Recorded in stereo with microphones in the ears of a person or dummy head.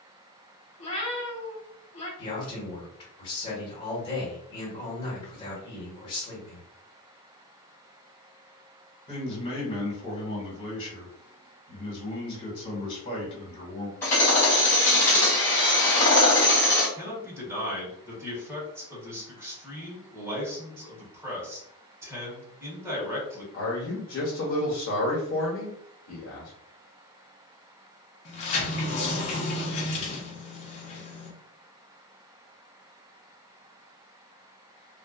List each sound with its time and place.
0.8 s a cat meowing: 40° left (ahead or behind), 1.6 m
2.2 s a man speaking: 30° left (ahead or behind), 1.5 m
9.1 s a man speaking: 30° left (ahead or behind), 1.7 m
14.0 s hammering: 15° left (ahead or behind), 1.4 m
17.0 s a man speaking: 10° right (ahead or behind), 1.3 m
23.5 s a man speaking: 80° left, 0.8 m
28.2 s a sliding door: 40° left (ahead or behind), 0.8 m